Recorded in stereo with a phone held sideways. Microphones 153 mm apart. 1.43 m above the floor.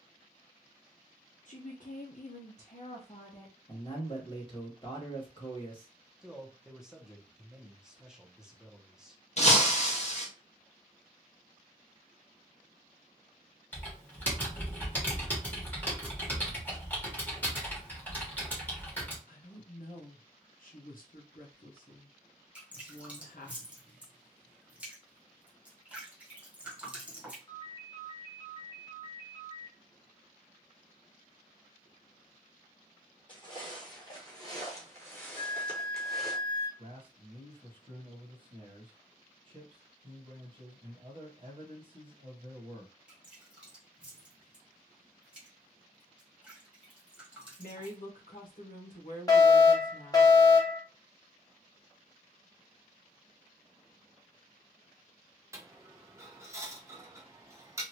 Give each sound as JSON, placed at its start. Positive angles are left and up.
{"t": 1.4, "sound": "a woman speaking", "side_deg": 55, "distance_m": 0.7}
{"t": 3.7, "sound": "a man speaking", "side_deg": 35, "distance_m": 1.5}
{"t": 6.2, "sound": "a man speaking", "side_deg": -5, "distance_m": 0.9}
{"t": 9.4, "sound": "breaking glass", "side_deg": 50, "distance_m": 1.1}
{"t": 13.7, "sound": "typing on a keyboard", "side_deg": 10, "distance_m": 1.5}
{"t": 19.3, "sound": "a woman speaking", "side_deg": 70, "distance_m": 0.7}
{"t": 22.6, "sound": "dripping", "side_deg": -10, "distance_m": 1.1}
{"t": 27.5, "sound": "a ringtone", "side_deg": 30, "distance_m": 1.0}
{"t": 33.3, "sound": "footsteps", "side_deg": 30, "distance_m": 1.9}
{"t": 35.4, "sound": "a flute", "side_deg": 30, "distance_m": 1.4}
{"t": 36.8, "sound": "a man speaking", "side_deg": -35, "distance_m": 1.2}
{"t": 43.1, "sound": "dripping", "side_deg": -5, "distance_m": 1.5}
{"t": 47.6, "sound": "a woman speaking", "side_deg": 70, "distance_m": 1.0}
{"t": 49.3, "sound": "a fire alarm", "side_deg": 25, "distance_m": 1.0}
{"t": 55.5, "sound": "a dropped coin", "side_deg": -20, "distance_m": 0.7}